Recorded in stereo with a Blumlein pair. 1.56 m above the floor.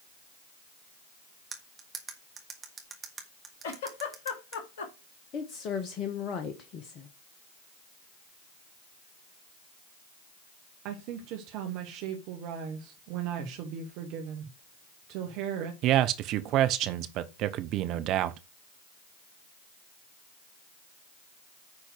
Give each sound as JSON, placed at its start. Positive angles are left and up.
{"t": 1.5, "sound": "cutlery clinking", "azimuth_deg": -15, "distance_m": 2.0}
{"t": 3.6, "sound": "a giggle", "azimuth_deg": 55, "distance_m": 2.0}
{"t": 5.3, "sound": "a woman speaking", "azimuth_deg": 30, "distance_m": 1.4}
{"t": 10.8, "sound": "a woman speaking", "azimuth_deg": -40, "distance_m": 1.7}
{"t": 15.8, "sound": "a man speaking", "azimuth_deg": -35, "distance_m": 0.9}